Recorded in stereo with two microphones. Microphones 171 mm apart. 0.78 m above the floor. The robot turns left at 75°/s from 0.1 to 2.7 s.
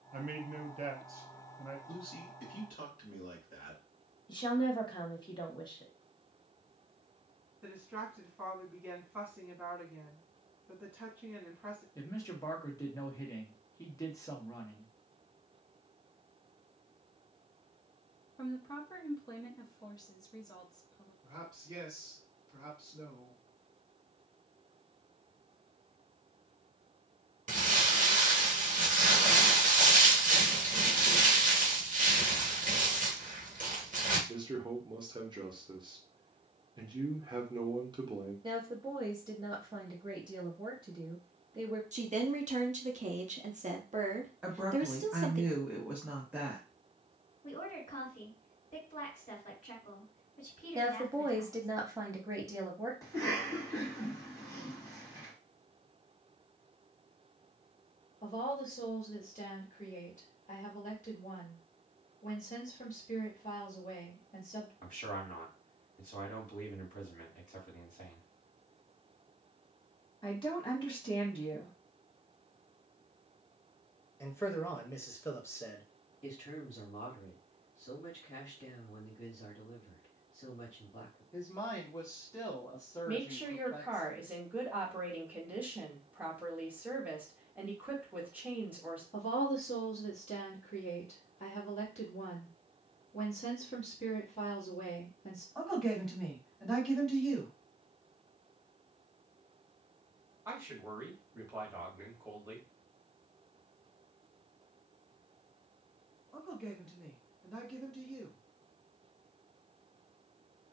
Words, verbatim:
I made no debts, and I Lucy, if you talk to me like that, He shall never come if you don't wish it. The distracted father began fussing about again, but the touching and impressive... If Mister Barker did no hitting, he did some running. From the proper employment of forces results... Perhaps yes, perhaps no. Mister Hope must have justice, and you have no one to blame. Now if the boys did not find a great deal of work to do, they were... She then returned to the cage and said, Bird, Abruptly, there was still something... I knew it was not that. We ordered coffee, thick black stuff like treacle, which Peter... Now if the boys did not find a great deal of work... Of all the souls that stand create, I have elected one. When sense from spirit files away, and sub... I'm sure I'm not, and so I don't believe in imprisonment except for the insane. I don't understand you. And further on, Missus Phillips said, His terms are moderate. So much cash down when the goods are delivered. So much in black... His mind was still a surge. Make sure your car is in good operating condition, properly serviced, and equipped with chains or... Of all the souls that stand create, I have elected one. When sense from spirit files away, and... Uncle gave him to me, and I give him to you. I should worry, replied Ogden coldly. Uncle gave him to me, and I give him to you.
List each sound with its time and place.
0.1 s a man speaking: 85° right, 0.7 m; by 1.8 s 155° left, 0.7 m
1.9 s a man speaking: 120° left, 1.4 m; by 3.8 s 55° left, 1.4 m
4.3 s a woman speaking: 25° left (ahead or behind), 0.7 m
7.6 s a woman speaking: 10° right (ahead or behind), 1.1 m
11.9 s a man speaking: 20° left (ahead or behind), 0.8 m
18.4 s a woman speaking: 20° left (ahead or behind), 0.6 m
21.2 s a man speaking: 25° right (ahead or behind), 1.4 m
27.5 s crumpling: 45° right (ahead or behind), 0.7 m
34.3 s a man speaking: 25° right (ahead or behind), 0.6 m
38.4 s a woman speaking: 25° right (ahead or behind), 1.2 m
41.9 s a woman speaking: 45° right (ahead or behind), 0.6 m
44.4 s a woman speaking: 10° right (ahead or behind), 0.7 m
47.4 s a woman speaking: 50° left (ahead or behind), 1.8 m
50.8 s a woman speaking: 20° right (ahead or behind), 0.8 m
53.0 s a cough: 20° left (ahead or behind), 1.3 m
58.2 s a woman speaking: 45° left (ahead or behind), 1.5 m
64.8 s a man speaking: 50° left (ahead or behind), 1.7 m
70.2 s a woman speaking: 30° left (ahead or behind), 1.0 m
74.2 s a man speaking: 15° left (ahead or behind), 0.7 m
76.2 s a man speaking: 50° left (ahead or behind), 1.7 m
81.3 s a woman speaking: 15° left (ahead or behind), 0.8 m
83.1 s a woman speaking: 10° right (ahead or behind), 1.2 m
89.1 s a woman speaking: 40° left (ahead or behind), 1.3 m
95.5 s a man speaking: centre (ahead or behind), 1.2 m
100.5 s a man speaking: 15° right (ahead or behind), 1.2 m
106.3 s a man speaking: 5° left (ahead or behind), 0.8 m